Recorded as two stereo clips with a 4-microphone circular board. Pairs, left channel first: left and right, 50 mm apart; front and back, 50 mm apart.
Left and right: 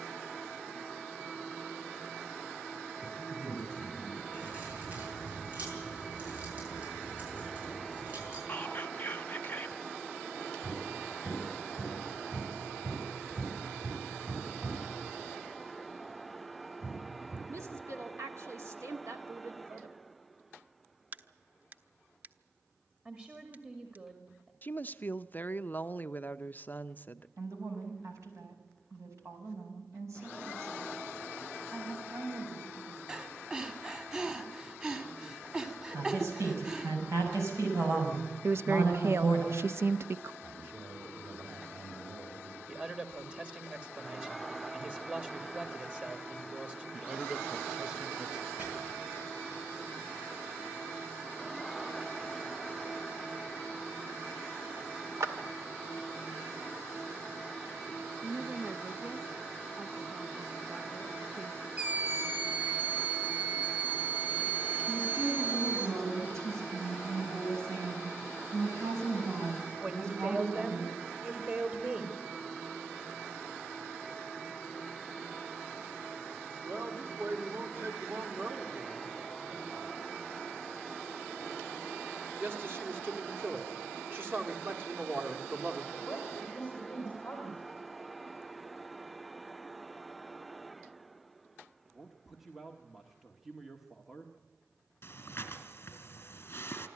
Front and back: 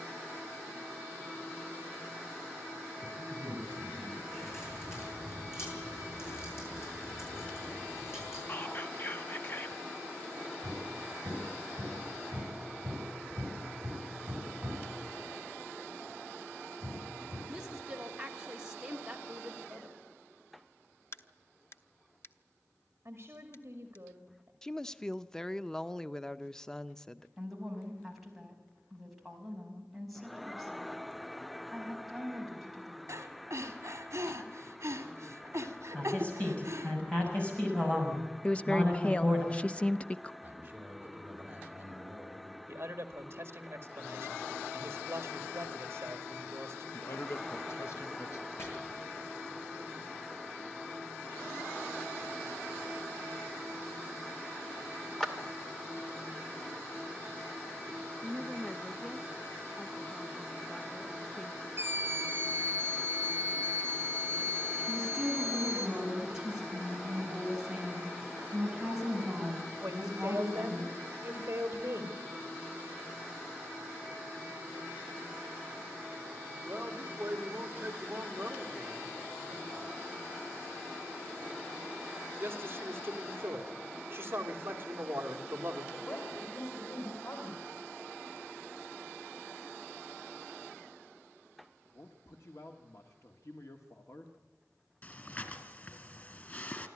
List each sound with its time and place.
3.0 s a man speaking: 135° right, 8 m
4.3 s keys jangling: 30° right, 10 m
8.5 s whispering: 35° left, 2.5 m
10.6 s hammering: 135° right, 5 m
17.5 s a woman speaking: 105° right, 1.8 m
21.1 s a crack: 35° right, 0.8 m
23.1 s a woman speaking: 150° right, 2 m
24.6 s a woman speaking: 75° left, 0.6 m
27.4 s a woman speaking: 90° right, 5 m
33.1 s breathing: 155° right, 2.5 m
35.9 s a man speaking: 65° right, 6.5 m
38.4 s a woman speaking: 65° right, 0.7 m
40.4 s a man speaking: 125° right, 4 m
42.7 s a man speaking: 150° right, 1.9 m
46.9 s a man speaking: 15° right, 0.9 m
48.6 s chopping: 35° right, 8 m
55.2 s a clap: 85° right, 2 m
58.2 s a woman speaking: 75° right, 0.5 m
61.8 s a scream: 145° right, 2.5 m
64.9 s a woman speaking: 100° right, 6 m
69.8 s a woman speaking: 140° right, 3 m
76.6 s a man speaking: 125° right, 1.9 m
82.4 s a man speaking: 135° right, 2 m
85.9 s a woman speaking: 25° left, 4.5 m
91.8 s a man speaking: 5° right, 1.5 m
95.0 s breathing: 50° left, 2 m